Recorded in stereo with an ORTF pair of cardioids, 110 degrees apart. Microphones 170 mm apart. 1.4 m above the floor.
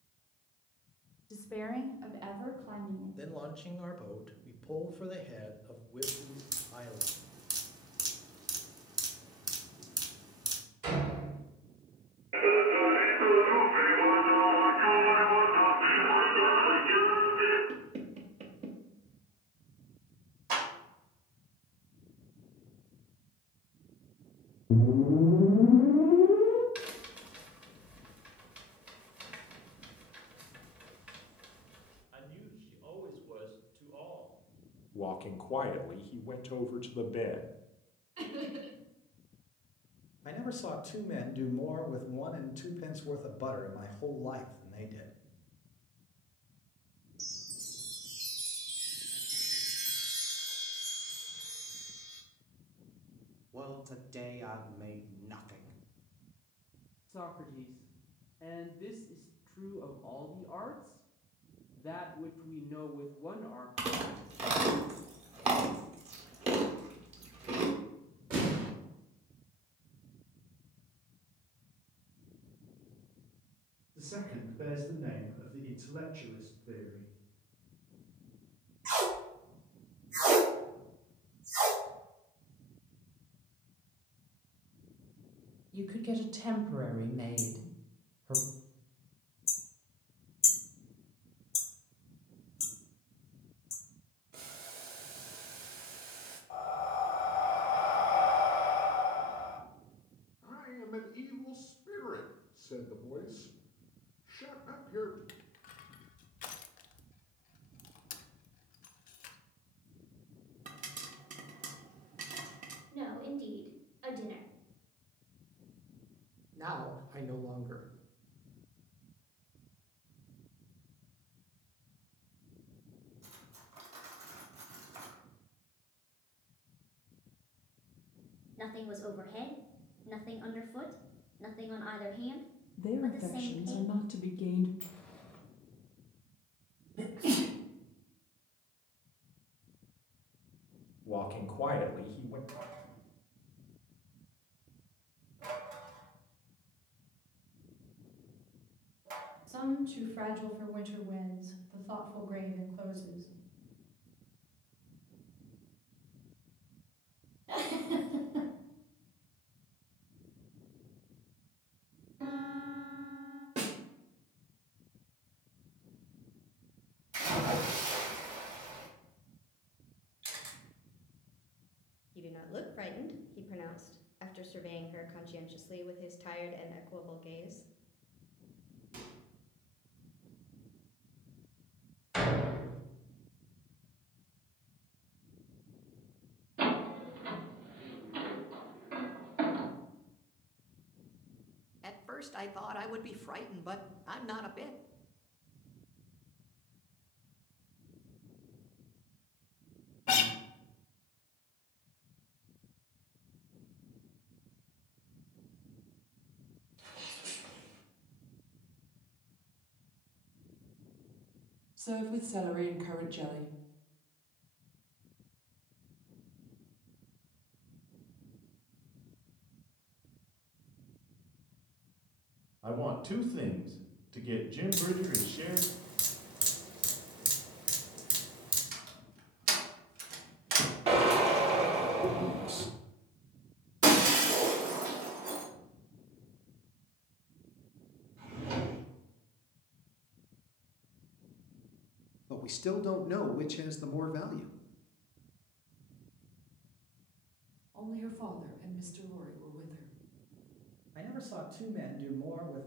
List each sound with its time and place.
1.3 s a woman speaking: 25° left, 0.8 m; by 3.1 s 50° right, 1.3 m
3.2 s a man speaking: 5° left, 0.8 m
6.0 s dripping: 20° right, 0.9 m
10.8 s a door slam: 55° right, 2.5 m
12.3 s singing: 55° right, 2 m
17.7 s knocking: 40° right, 0.9 m
20.5 s a clap: 65° right, 2.5 m
24.7 s a whoosh: 55° left, 0.7 m
26.8 s a crack: 10° right, 0.9 m
32.1 s a man speaking: 60° right, 1.2 m
35.0 s a man speaking: 35° left, 0.7 m
38.2 s laughter: 45° right, 2.5 m
40.2 s a man speaking: 45° left, 0.8 m
47.2 s a chime: 20° right, 1.0 m
53.5 s a man speaking: 15° right, 0.8 m
57.1 s a man speaking: 15° left, 0.6 m
63.8 s chewing: 40° right, 1.3 m
68.3 s an explosion: 60° right, 1.6 m
74.0 s a man speaking: 50° right, 1.8 m
78.8 s tape being pulled: 45° right, 1.4 m
85.7 s a woman speaking: 25° right, 1.2 m
87.4 s hammering: 40° left, 0.8 m
94.3 s boiling: 70° right, 0.8 m
96.5 s breathing: 65° left, 1.0 m
100.4 s a man speaking: 20° left, 0.7 m
105.3 s crushing: 50° left, 0.5 m
110.7 s a pop: 50° right, 0.8 m
112.9 s a woman speaking: 60° right, 2 m
116.5 s a man speaking: 20° right, 0.9 m
123.2 s cutlery clinking: 40° right, 1.7 m
128.6 s a woman speaking: straight ahead, 0.7 m
132.8 s a woman speaking: 55° left, 0.5 m
134.8 s a sliding door: 5° left, 0.9 m
137.0 s a sneeze: 65° right, 1.6 m
141.1 s a man speaking: 70° left, 1.0 m
142.5 s dishes clattering: 55° right, 1.2 m
149.5 s a woman speaking: 65° right, 2 m
157.5 s a giggle: 35° right, 1.8 m
162.2 s a piano: 60° right, 1.7 m
163.6 s a snare drum: 45° right, 1.3 m
167.1 s a splash: 50° right, 2.5 m
170.2 s a camera shutter: 30° right, 1.5 m
172.2 s a woman speaking: 40° left, 0.8 m
178.9 s a microwave: 55° right, 1.6 m
182.1 s a door slam: straight ahead, 1.0 m
186.6 s a door slam: 60° right, 1.5 m
191.8 s a man speaking: straight ahead, 0.7 m
200.1 s a guitar: 50° left, 0.8 m
206.8 s a sneeze: 55° right, 2 m
211.8 s a woman speaking: 30° right, 1.4 m
222.6 s a man speaking: 25° right, 1.2 m
224.7 s dripping: 25° right, 1.2 m
228.7 s a door slam: 65° right, 1.1 m
230.9 s a drill: 35° right, 1.1 m
233.8 s breaking glass: 50° right, 1.9 m
238.2 s a drawer: 65° right, 1.9 m
242.3 s a man speaking: 70° left, 0.7 m
247.7 s a woman speaking: 55° right, 1.6 m
250.9 s a man speaking: 65° right, 0.8 m